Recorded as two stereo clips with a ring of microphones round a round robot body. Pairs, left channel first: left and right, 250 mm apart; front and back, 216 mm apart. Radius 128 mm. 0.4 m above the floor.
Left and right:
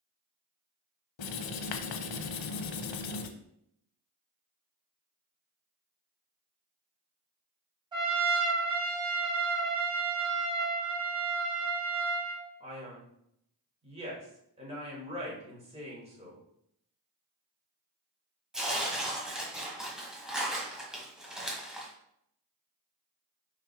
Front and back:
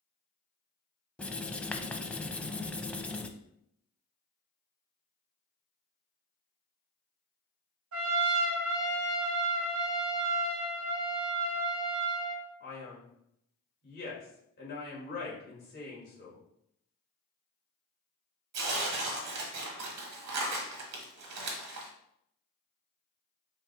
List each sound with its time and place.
1.2 s writing: 85° left, 0.5 m
7.9 s a trumpet: 165° right, 1.7 m
12.6 s a man speaking: 30° right, 1.9 m
18.5 s tearing paper: straight behind, 0.8 m